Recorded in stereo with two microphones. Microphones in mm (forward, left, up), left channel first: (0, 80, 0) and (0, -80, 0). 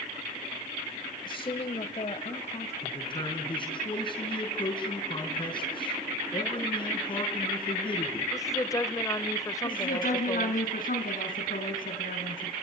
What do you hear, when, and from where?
1.2 s a woman speaking: 30° left (ahead or behind), 1.1 m; by 2.7 s 40° left (ahead or behind), 2.5 m
2.8 s a man speaking: 30° left (ahead or behind), 5 m
8.3 s a woman speaking: 20° left (ahead or behind), 1.1 m
9.6 s a woman speaking: 65° left (ahead or behind), 3.5 m